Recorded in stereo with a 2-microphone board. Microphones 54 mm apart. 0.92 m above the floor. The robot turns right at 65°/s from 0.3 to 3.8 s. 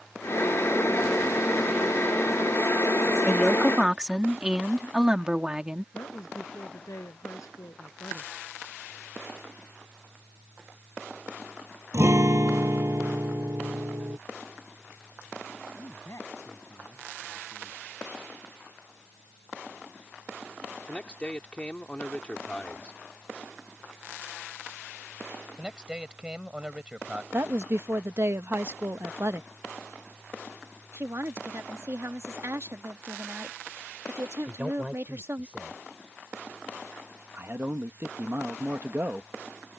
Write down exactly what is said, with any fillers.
A yoke of oxen and a lumber wagon. That was before the day of high school athletics. The next day it came on a richer tide. The next day it came on a richer tide. That was before the day of high school athletics. She wanted to get up and see how Missus Ashford lived through the night, but the attempt to move like made her so... I had only fifty miles more to go.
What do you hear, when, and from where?
3.2 s a woman speaking: 160° left; by 5.8 s 165° right
5.9 s a woman speaking: 85° left
11.9 s a guitar: 60° right (ahead or behind)
15.8 s a man speaking: 65° left (ahead or behind)
20.9 s a man speaking: 25° left (ahead or behind)
25.6 s a man speaking: 20° right (ahead or behind)
27.3 s a woman speaking: 55° right (ahead or behind)
30.9 s a woman speaking: 55° right (ahead or behind)
34.5 s a man speaking: 25° right (ahead or behind)
37.3 s a man speaking: 40° right (ahead or behind)